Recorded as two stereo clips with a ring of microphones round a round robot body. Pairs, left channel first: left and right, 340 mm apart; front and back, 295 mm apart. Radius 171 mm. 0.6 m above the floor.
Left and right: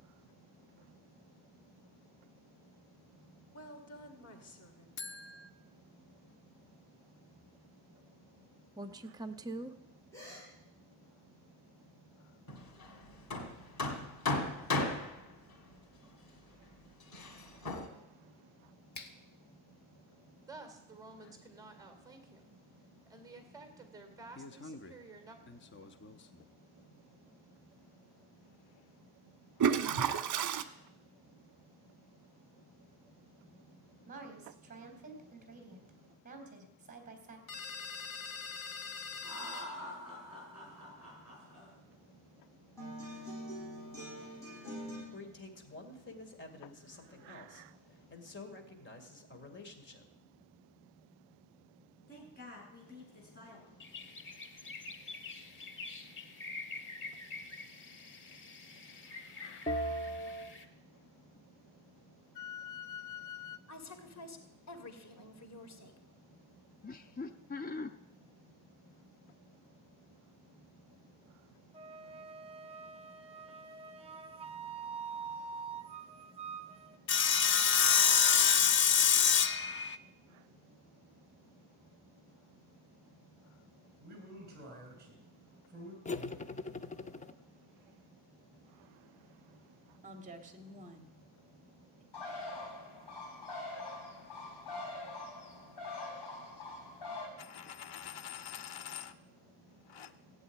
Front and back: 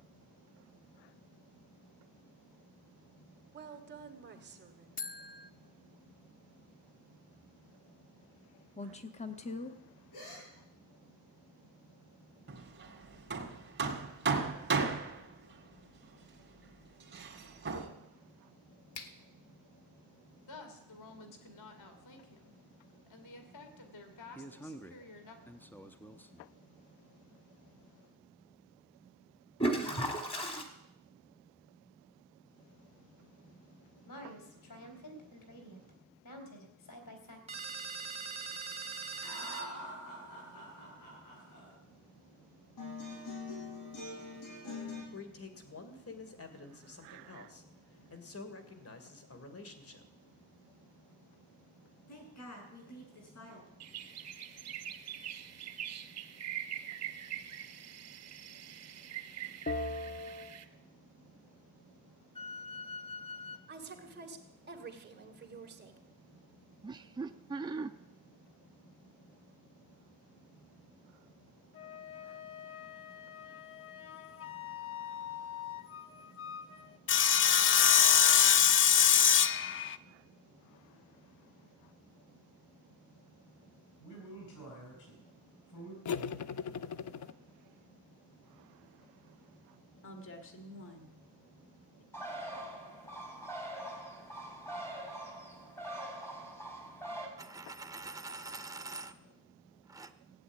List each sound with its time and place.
3.5 s a woman speaking: 130° left, 2.5 m
5.0 s a buzzer: 50° left, 0.6 m
8.8 s a woman speaking: 25° right, 0.7 m
10.1 s a gasp: 10° left, 8 m
12.5 s hammering: 130° left, 2 m
18.9 s a finger snap: 30° left, 1.4 m
20.5 s a woman speaking: 10° right, 2 m
24.4 s a man speaking: 80° left, 0.7 m
29.6 s a toilet flushing: 70° right, 1.0 m
34.1 s a woman speaking: 25° right, 3 m
37.5 s a ringtone: 110° left, 3 m
39.2 s laughter: 5° right, 9 m
42.8 s a guitar: 10° left, 9 m
45.1 s a man speaking: 35° left, 2.5 m
52.1 s a woman speaking: 30° left, 6 m
53.8 s a bird: 145° left, 1.2 m
59.7 s a bell: 35° left, 1.3 m
62.4 s a flute: 70° left, 0.8 m
63.7 s a woman speaking: 130° left, 2.5 m
66.8 s laughter: 120° left, 0.6 m
71.7 s a flute: 20° right, 0.9 m
77.1 s sawing: 40° left, 0.6 m
84.0 s a man speaking: 30° right, 4.5 m
86.0 s cutlery clinking: 20° left, 0.6 m
90.0 s a woman speaking: 30° right, 1.6 m
92.1 s a bird: 80° left, 3.5 m
97.4 s a dropped coin: 100° left, 0.8 m